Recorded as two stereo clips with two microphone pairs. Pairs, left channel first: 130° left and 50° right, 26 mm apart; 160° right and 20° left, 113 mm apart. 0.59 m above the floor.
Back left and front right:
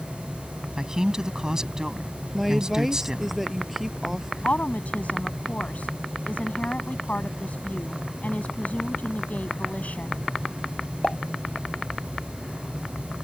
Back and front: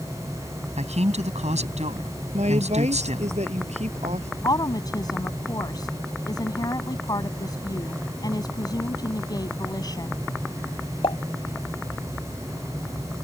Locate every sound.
0.8 s a man speaking: 15° left
2.3 s a woman speaking: 35° left
4.4 s a woman speaking: 145° left
11.0 s a pop: 165° left